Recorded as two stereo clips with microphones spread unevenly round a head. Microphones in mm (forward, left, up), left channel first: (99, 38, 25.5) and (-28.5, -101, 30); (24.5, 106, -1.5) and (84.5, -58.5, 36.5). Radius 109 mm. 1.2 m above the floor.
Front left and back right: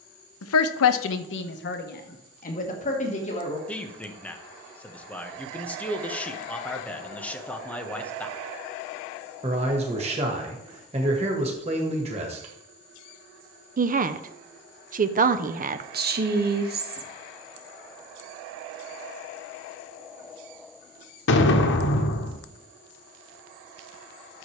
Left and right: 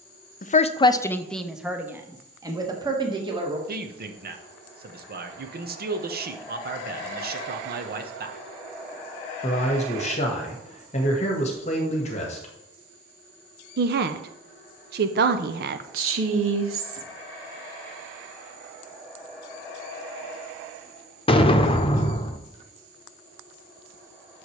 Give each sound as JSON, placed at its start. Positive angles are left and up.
{"t": 0.4, "sound": "a woman speaking", "azimuth_deg": 65, "distance_m": 0.8}
{"t": 3.7, "sound": "a man speaking", "azimuth_deg": -35, "distance_m": 1.4}
{"t": 9.4, "sound": "a man speaking", "azimuth_deg": 165, "distance_m": 1.6}
{"t": 13.8, "sound": "a woman speaking", "azimuth_deg": -100, "distance_m": 0.7}
{"t": 15.9, "sound": "a woman speaking", "azimuth_deg": -95, "distance_m": 1.5}
{"t": 21.3, "sound": "an explosion", "azimuth_deg": 60, "distance_m": 1.1}